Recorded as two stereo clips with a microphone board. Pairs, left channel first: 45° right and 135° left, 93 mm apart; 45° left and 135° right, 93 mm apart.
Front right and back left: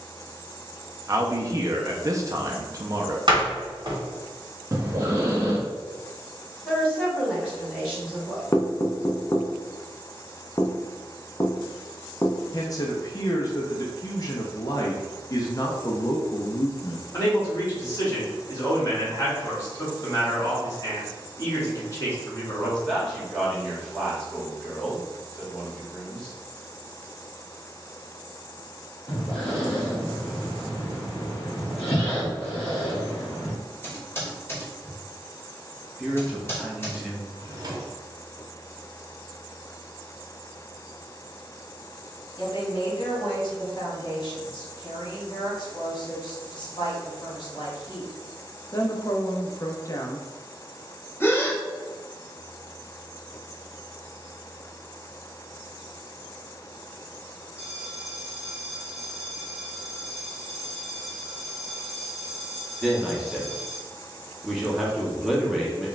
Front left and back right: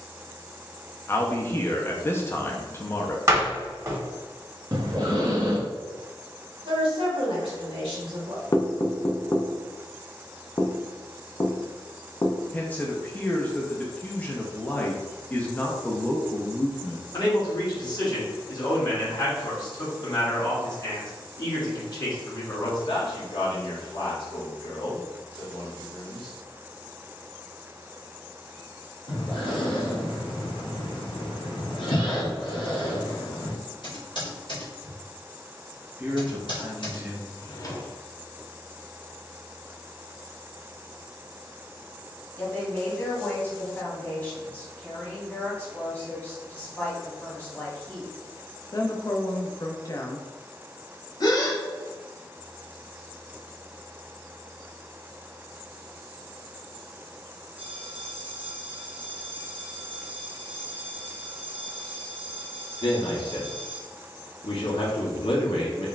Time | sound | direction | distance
1.1 | a man speaking | 95° left | 0.5 m
3.3 | a door slam | 165° left | 1.5 m
4.7 | breathing | 175° right | 0.9 m
6.7 | a woman speaking | 145° right | 1.9 m
8.5 | knocking | straight ahead | 0.5 m
12.5 | a man speaking | 20° right | 0.5 m
17.1 | a man speaking | 5° left | 1.8 m
22.6 | a man speaking | 35° left | 1.6 m
29.1 | breathing | 30° left | 1.8 m
33.8 | typing on a keyboard | 15° left | 1.7 m
36.0 | a man speaking | 150° right | 0.8 m
37.4 | a drawer | 90° left | 0.8 m
42.4 | a woman speaking | 20° right | 1.6 m
48.7 | a woman speaking | straight ahead | 0.6 m
51.2 | a gasp | 15° left | 0.8 m
57.6 | a bell | 140° right | 1.6 m
62.8 | a man speaking | 45° left | 0.9 m